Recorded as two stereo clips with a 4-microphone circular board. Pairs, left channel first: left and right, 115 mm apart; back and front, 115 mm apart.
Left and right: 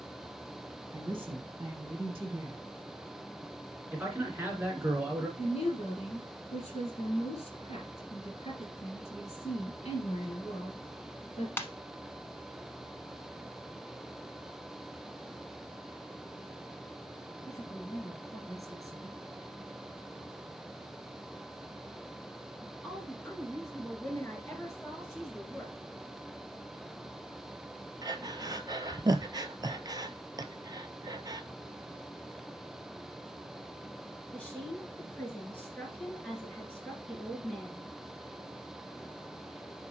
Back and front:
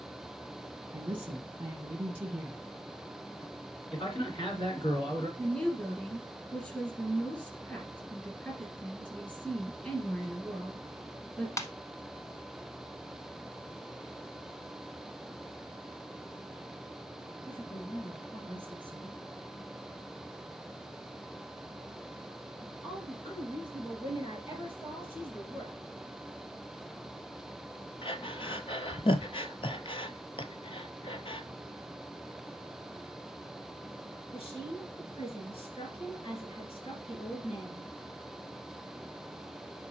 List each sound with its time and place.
0.9 s a woman speaking: 50° right, 1.1 m
3.9 s a man speaking: 160° right, 2.5 m
5.4 s a woman speaking: 105° left, 3 m
11.6 s a ringtone: 145° left, 0.7 m
17.4 s a woman speaking: 145° left, 3 m
22.6 s a woman speaking: 155° left, 3 m
28.0 s breathing: 145° right, 0.5 m
34.3 s a woman speaking: 165° left, 3 m